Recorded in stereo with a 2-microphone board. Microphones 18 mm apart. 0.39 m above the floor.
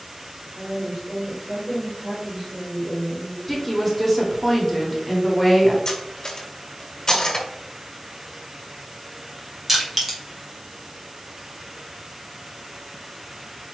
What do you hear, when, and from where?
0.5 s a woman speaking: 35° right (ahead or behind), 1.4 m; by 3.4 s 65° right (ahead or behind), 3 m
3.5 s a woman speaking: 5° left (ahead or behind), 0.9 m
5.8 s cutlery clinking: 35° left (ahead or behind), 0.7 m
9.7 s crushing: 10° right (ahead or behind), 1.1 m